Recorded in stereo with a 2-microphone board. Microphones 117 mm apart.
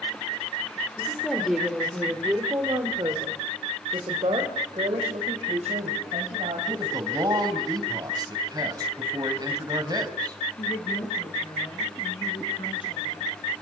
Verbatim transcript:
This is like Diego mentioning a beautiful one because it's a dark, careless-looking creature hanging out with a long epochs that passed before it entered our heads. He would know who it was, and he would come check it out.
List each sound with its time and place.
1.0 s a woman speaking: 5° left (ahead or behind), 2.5 m; by 6.6 s 75° right (ahead or behind), 4 m
6.7 s a man speaking: 35° right (ahead or behind), 3 m
10.6 s a woman speaking: 50° left (ahead or behind), 8 m